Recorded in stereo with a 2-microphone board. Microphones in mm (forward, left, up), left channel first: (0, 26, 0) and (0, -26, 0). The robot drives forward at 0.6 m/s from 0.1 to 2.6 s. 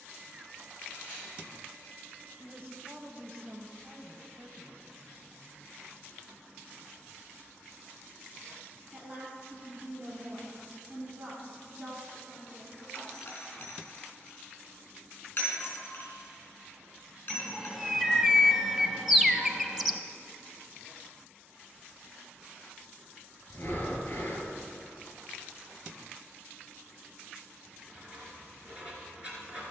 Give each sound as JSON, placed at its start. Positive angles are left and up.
{"t": 0.9, "sound": "a crack", "side_deg": 40, "distance_m": 4.0}
{"t": 2.4, "sound": "a woman speaking", "side_deg": -45, "distance_m": 1.7}
{"t": 8.9, "sound": "a woman speaking", "side_deg": -25, "distance_m": 1.9}
{"t": 12.9, "sound": "a doorbell", "side_deg": 40, "distance_m": 3.5}
{"t": 17.3, "sound": "a bird", "side_deg": -10, "distance_m": 0.6}
{"t": 23.5, "sound": "breathing", "side_deg": 40, "distance_m": 2.5}
{"t": 27.7, "sound": "writing", "side_deg": -20, "distance_m": 2.0}